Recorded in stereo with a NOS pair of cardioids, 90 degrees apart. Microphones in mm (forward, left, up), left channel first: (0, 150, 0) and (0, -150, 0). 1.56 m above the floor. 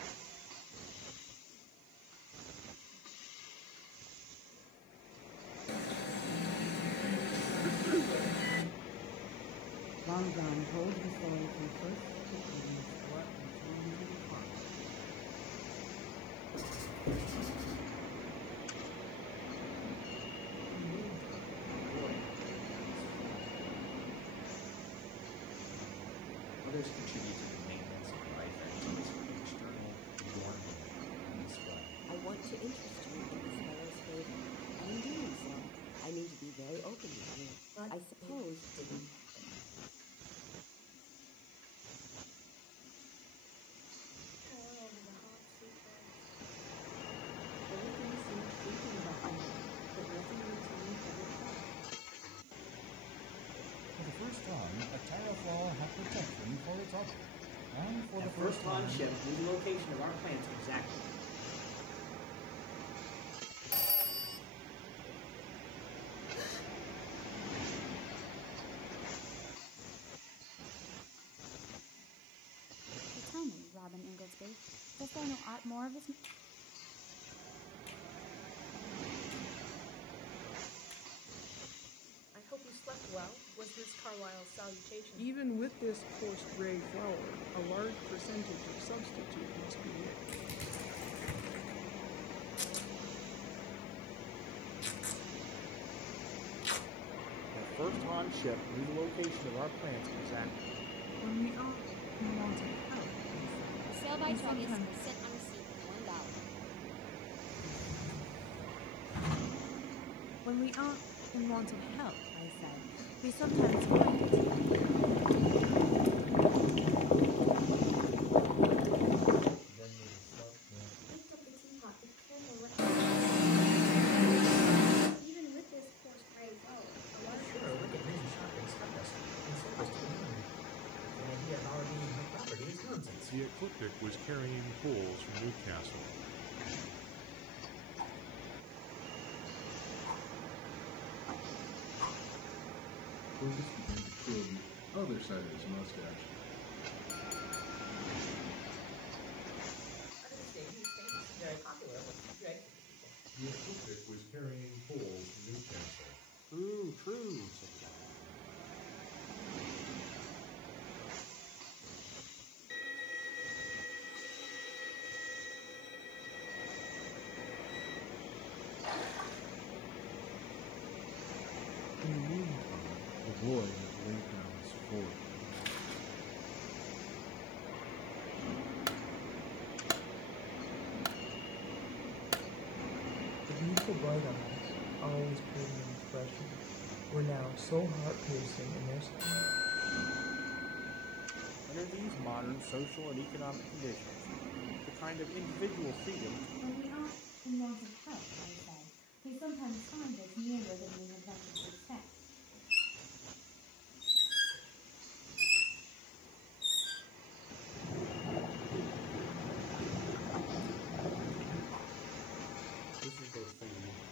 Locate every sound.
5.7 s an alarm: 35° left, 1.2 m
7.6 s throat clearing: 5° right, 0.8 m
10.1 s a man speaking: 70° left, 1.0 m
12.5 s a man speaking: 50° left, 1.2 m
16.5 s writing: 60° left, 6 m
20.7 s a man speaking: 65° left, 4 m
26.6 s a man speaking: 45° left, 3 m
32.1 s a woman speaking: 15° left, 0.9 m
37.8 s a woman speaking: 30° left, 5.5 m
44.5 s a woman speaking: 30° left, 4.5 m
47.7 s a woman speaking: 45° left, 4 m
54.0 s a man speaking: 30° right, 1.0 m
58.2 s a man speaking: 30° left, 3.5 m
63.7 s a phone ringing: 10° right, 1.4 m
66.3 s a gasp: 50° left, 1.0 m
73.2 s a woman speaking: straight ahead, 0.7 m
76.2 s a crack: 20° left, 1.2 m
82.3 s a woman speaking: 5° left, 1.5 m
85.2 s a woman speaking: 35° left, 0.7 m
90.3 s crushing: 45° left, 6 m
92.6 s tearing paper: 40° left, 1.5 m
97.5 s a man speaking: 15° right, 0.8 m
101.2 s a woman speaking: 50° left, 1.6 m
103.9 s a woman speaking: 20° right, 0.7 m
107.5 s a drawer: 35° left, 6 m
110.5 s a woman speaking: 65° left, 0.5 m
113.4 s boiling: 20° left, 1.4 m
119.6 s a man speaking: 20° left, 8 m
121.0 s a woman speaking: 40° left, 6 m
122.8 s an alarm: 65° left, 3.5 m
125.2 s a woman speaking: 30° left, 3 m
127.2 s a man speaking: 35° left, 6.5 m
133.3 s a man speaking: 50° right, 0.6 m
138.0 s a whoosh: 35° left, 1.6 m
143.4 s a man speaking: 60° left, 2.5 m
147.1 s a clink: 40° left, 1.4 m
150.2 s a woman speaking: 40° left, 7 m
153.3 s a man speaking: 30° left, 5.5 m
156.5 s a man speaking: 20° left, 1.6 m
162.7 s a violin: 35° left, 1.4 m
168.8 s a splash: 40° left, 4 m
172.0 s a man speaking: 20° left, 0.6 m
175.5 s a splash: 40° left, 2.5 m
178.9 s a clunk: 10° right, 0.9 m
183.5 s a woman speaking: 10° left, 1.8 m
189.2 s a bell: 55° left, 4 m
191.7 s a man speaking: 10° left, 0.9 m
196.6 s a woman speaking: 20° left, 3.5 m
201.6 s a squeak: 15° left, 3.5 m
207.7 s boiling: 25° left, 5 m
211.7 s a whoosh: 25° left, 5 m
213.0 s a man speaking: 10° left, 1.3 m